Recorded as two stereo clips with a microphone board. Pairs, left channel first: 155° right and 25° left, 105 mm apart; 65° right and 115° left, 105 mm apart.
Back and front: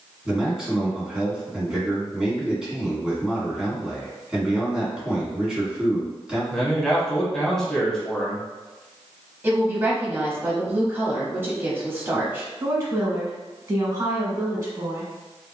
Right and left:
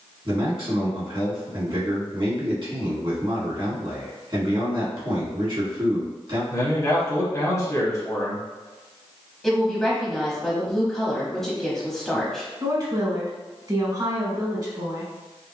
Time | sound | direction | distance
0.2 | a man speaking | 105° left | 1.8 m
6.5 | a man speaking | 80° right | 1.2 m
9.4 | a woman speaking | 15° left | 1.0 m
12.6 | a woman speaking | 75° left | 1.6 m